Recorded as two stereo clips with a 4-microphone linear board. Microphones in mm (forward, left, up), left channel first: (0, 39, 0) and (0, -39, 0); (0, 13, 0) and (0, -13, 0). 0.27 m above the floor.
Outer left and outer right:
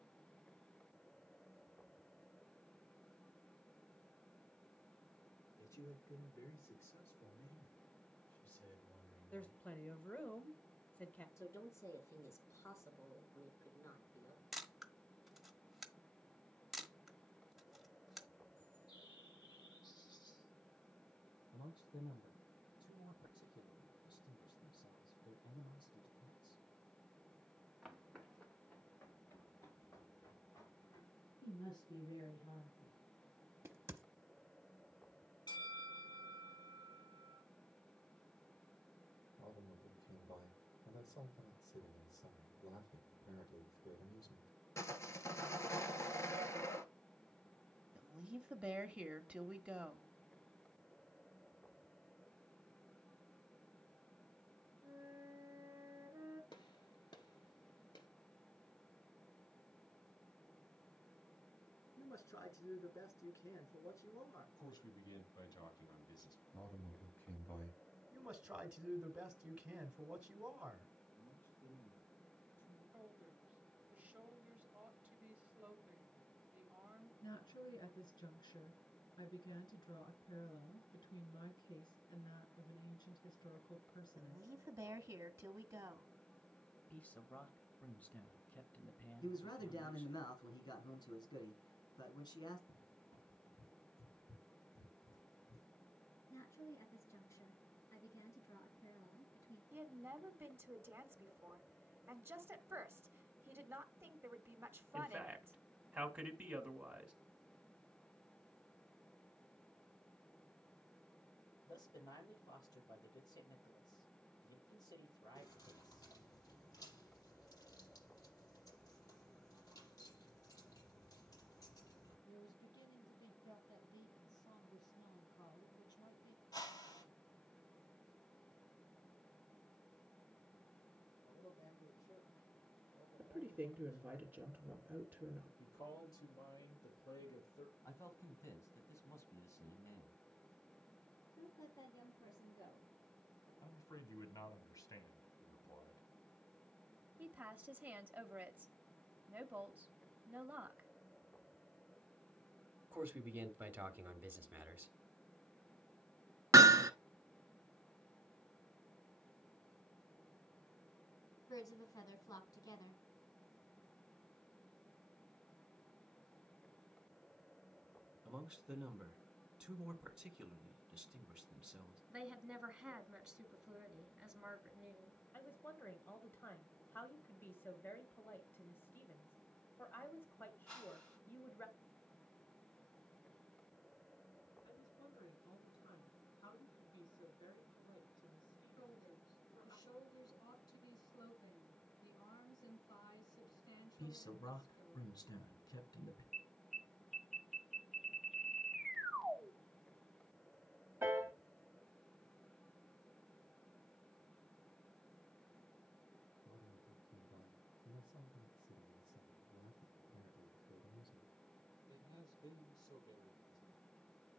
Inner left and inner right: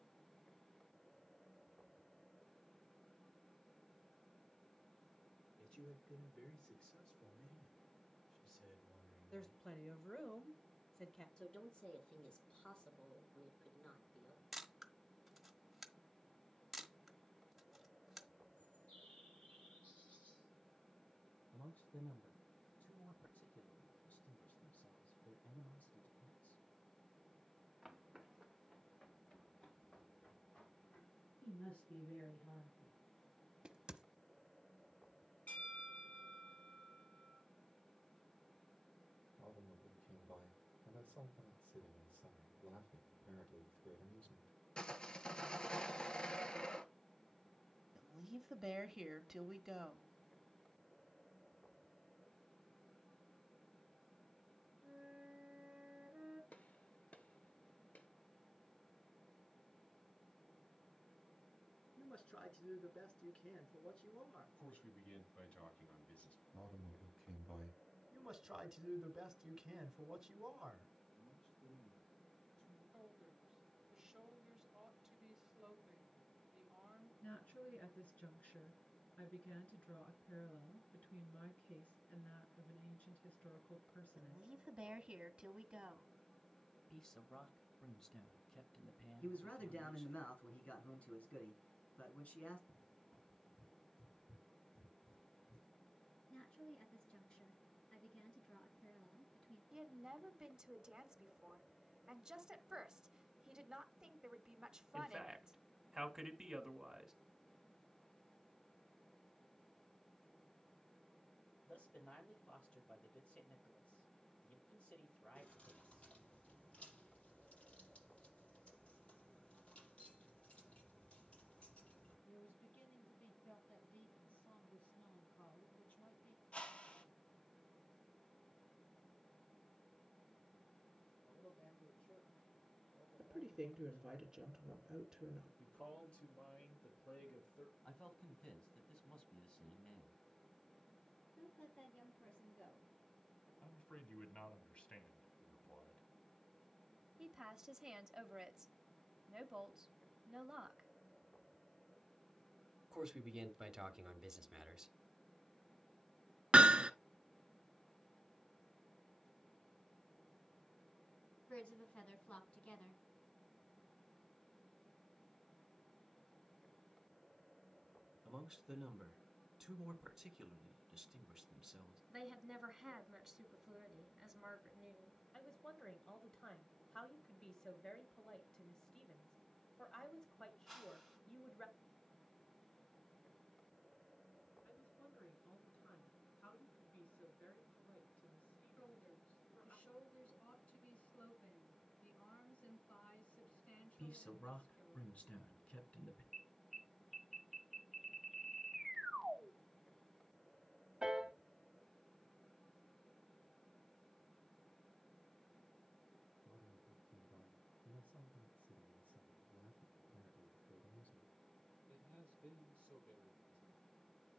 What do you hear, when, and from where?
5.6 s a man speaking: 45° left (ahead or behind), 4.5 m; by 9.7 s 10° left (ahead or behind), 3.5 m
9.3 s a woman speaking: 20° left (ahead or behind), 0.9 m
11.4 s a woman speaking: 35° left (ahead or behind), 3.5 m
14.5 s a camera shutter: 5° right (ahead or behind), 1.3 m
18.6 s a bird: 70° left (ahead or behind), 8 m
21.5 s a man speaking: 80° left, 7 m
27.8 s footsteps: 5° right (ahead or behind), 2.0 m; by 31.1 s 50° left (ahead or behind), 5.5 m
31.4 s a woman speaking: 65° left (ahead or behind), 3.5 m
33.6 s a crack: 35° right (ahead or behind), 0.8 m
35.5 s a bell: 75° left (ahead or behind), 5 m
39.4 s a man speaking: 55° left (ahead or behind), 6 m
44.8 s sawing: 40° left (ahead or behind), 0.8 m
48.0 s a woman speaking: 15° right (ahead or behind), 0.9 m
54.8 s a flute: 35° right (ahead or behind), 1.6 m
56.5 s a gunshot: 80° left, 1.2 m
62.0 s a man speaking: 40° left (ahead or behind), 2.5 m
64.6 s a man speaking: 60° left (ahead or behind), 3.5 m
66.5 s a man speaking: 25° left (ahead or behind), 2 m
68.1 s a man speaking: 15° right (ahead or behind), 1.5 m
71.2 s a man speaking: 30° left (ahead or behind), 4 m
72.9 s a woman speaking: 20° right (ahead or behind), 1.5 m
77.2 s a woman speaking: 70° left (ahead or behind), 4.5 m
84.2 s a woman speaking: 40° right (ahead or behind), 1.4 m
86.9 s a man speaking: 20° left (ahead or behind), 1.0 m
89.2 s a man speaking: 65° left (ahead or behind), 3.5 m
92.7 s a cupboard door: 50° left (ahead or behind), 5.5 m
96.3 s a woman speaking: 35° left (ahead or behind), 4 m
99.7 s a woman speaking: 30° right (ahead or behind), 1.1 m
104.9 s a man speaking: 15° right (ahead or behind), 2 m
111.7 s a man speaking: 60° left (ahead or behind), 6 m
115.3 s keys jangling: 55° left (ahead or behind), 5.5 m
122.3 s a man speaking: 60° left (ahead or behind), 3 m
126.5 s a whoosh: 55° left (ahead or behind), 1.2 m
131.2 s a man speaking: 50° left (ahead or behind), 5.5 m
133.2 s a woman speaking: 25° right (ahead or behind), 3 m
135.6 s a man speaking: 55° left (ahead or behind), 5 m
137.8 s a man speaking: 40° left (ahead or behind), 1.8 m
141.4 s a woman speaking: 50° left (ahead or behind), 5 m
143.6 s a man speaking: 50° left (ahead or behind), 1.3 m
147.2 s a woman speaking: 20° right (ahead or behind), 1.0 m
152.9 s a man speaking: 25° right (ahead or behind), 1.0 m
156.5 s hammering: 45° right (ahead or behind), 0.7 m
161.5 s a woman speaking: 55° left (ahead or behind), 1.9 m
168.2 s a man speaking: 10° right (ahead or behind), 2.5 m
172.1 s a woman speaking: 15° right (ahead or behind), 1.0 m
175.3 s a woman speaking: 30° left (ahead or behind), 1.0 m
180.7 s a whoosh: 10° left (ahead or behind), 3.5 m
184.7 s a woman speaking: 70° left (ahead or behind), 4 m
188.8 s a woman speaking: 60° left (ahead or behind), 3.5 m
194.0 s a man speaking: 60° left (ahead or behind), 2.5 m
196.3 s an alarm: centre (ahead or behind), 0.8 m
201.0 s a piano: 30° right (ahead or behind), 1.0 m
206.4 s a man speaking: 75° left (ahead or behind), 6.5 m
211.9 s a man speaking: 65° left (ahead or behind), 7.5 m